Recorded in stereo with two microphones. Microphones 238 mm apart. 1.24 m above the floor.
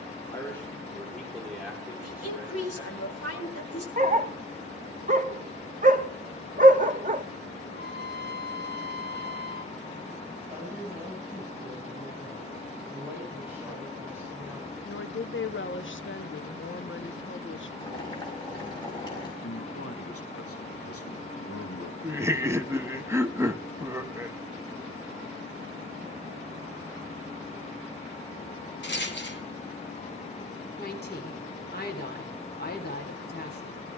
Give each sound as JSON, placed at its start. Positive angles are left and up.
{"t": 0.3, "sound": "a man speaking", "side_deg": 10, "distance_m": 4.0}
{"t": 2.0, "sound": "a woman speaking", "side_deg": 90, "distance_m": 4.0}
{"t": 4.0, "sound": "a dog barking", "side_deg": -35, "distance_m": 0.8}
{"t": 7.7, "sound": "a trumpet", "side_deg": 45, "distance_m": 2.5}
{"t": 10.5, "sound": "a woman speaking", "side_deg": -10, "distance_m": 6.0}
{"t": 14.9, "sound": "a woman speaking", "side_deg": 55, "distance_m": 0.6}
{"t": 17.8, "sound": "boiling", "side_deg": 20, "distance_m": 5.0}
{"t": 19.4, "sound": "a man speaking", "side_deg": 70, "distance_m": 1.7}
{"t": 22.0, "sound": "laughter", "side_deg": -10, "distance_m": 1.2}
{"t": 28.8, "sound": "a rattle", "side_deg": 50, "distance_m": 1.9}
{"t": 30.8, "sound": "a woman speaking", "side_deg": 45, "distance_m": 4.0}